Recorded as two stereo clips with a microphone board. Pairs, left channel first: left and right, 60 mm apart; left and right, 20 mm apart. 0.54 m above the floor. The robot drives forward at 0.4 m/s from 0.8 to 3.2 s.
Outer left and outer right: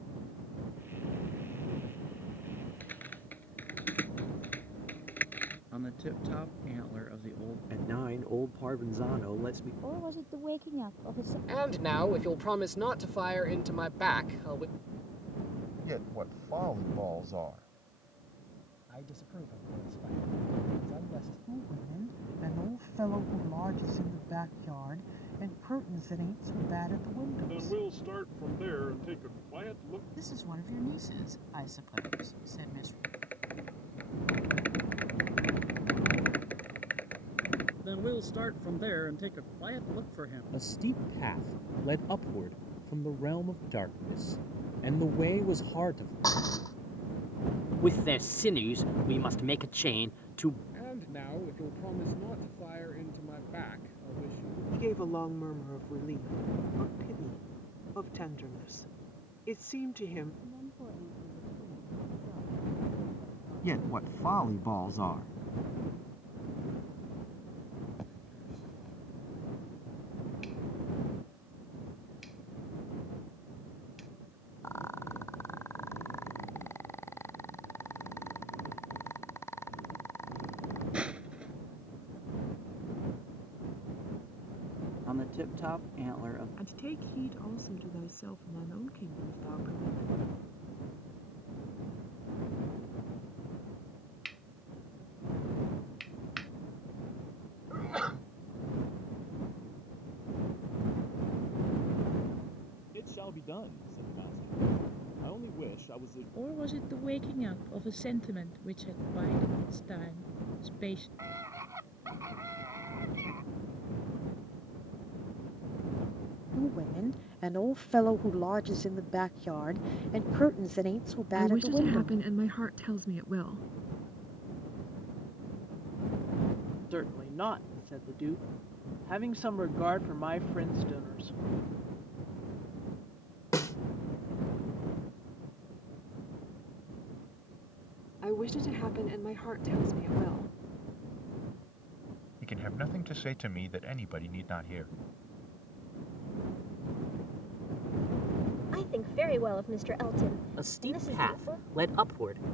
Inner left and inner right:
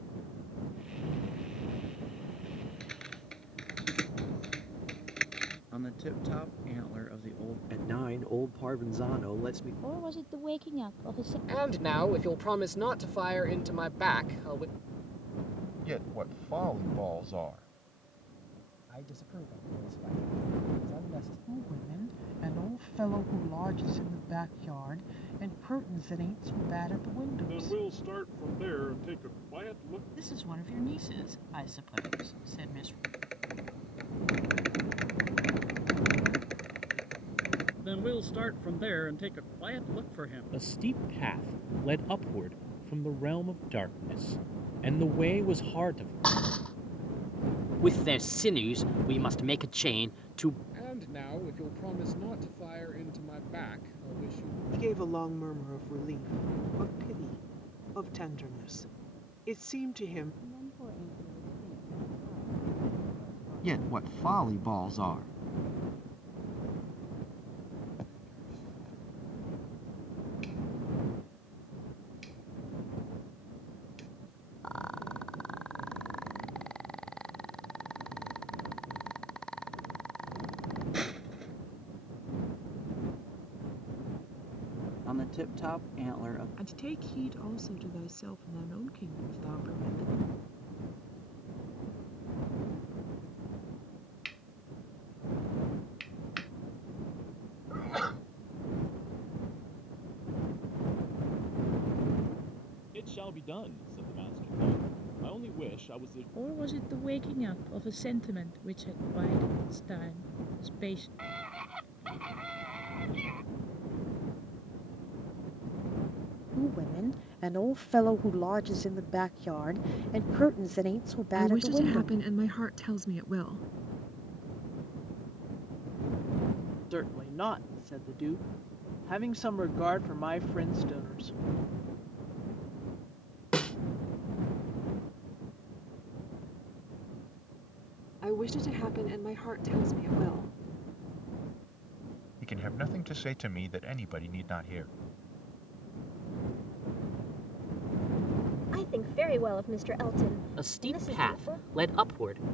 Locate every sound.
2.8 s typing on a keyboard: 35° left (ahead or behind)
5.7 s a man speaking: 15° right (ahead or behind)
7.7 s a man speaking: 40° right (ahead or behind)
9.8 s a woman speaking: 50° right (ahead or behind)
11.5 s a man speaking: 5° right (ahead or behind)
15.8 s a man speaking: 65° right (ahead or behind)
18.9 s a man speaking: 10° right (ahead or behind)
21.5 s a woman speaking: 50° right (ahead or behind)
27.5 s a man speaking: 20° right (ahead or behind)
30.2 s a woman speaking: 65° right (ahead or behind)
32.0 s typing on a keyboard: 30° left (ahead or behind)
37.8 s a man speaking: 85° right
40.5 s a man speaking: 75° left (ahead or behind)
46.2 s dishes clattering: 75° left (ahead or behind)
47.8 s a man speaking: 35° left (ahead or behind)
50.7 s a man speaking: 30° left (ahead or behind)
54.7 s a woman speaking: 35° left (ahead or behind)
60.4 s a woman speaking: 55° right (ahead or behind)
63.6 s a man speaking: 40° left (ahead or behind)
68.0 s a finger snap: centre (ahead or behind)
74.6 s a rattle: 50° left (ahead or behind)
80.9 s crushing: 20° right (ahead or behind)
85.1 s a man speaking: 35° right (ahead or behind)
86.6 s a woman speaking: 40° left (ahead or behind)
94.2 s cutlery clinking: centre (ahead or behind)
97.7 s a sneeze: 15° right (ahead or behind)
102.9 s a man speaking: 55° left (ahead or behind)
106.3 s a woman speaking: 10° left (ahead or behind)
111.2 s a scream: 60° right (ahead or behind)
116.6 s a woman speaking: 10° left (ahead or behind)
121.3 s a woman speaking: 25° right (ahead or behind)
126.9 s a woman speaking: 25° right (ahead or behind)
133.5 s a snare drum: 60° left (ahead or behind)
138.2 s a woman speaking: 20° left (ahead or behind)
142.4 s a man speaking: 25° left (ahead or behind)
148.7 s a woman speaking: 5° right (ahead or behind)
150.6 s a man speaking: 50° right (ahead or behind)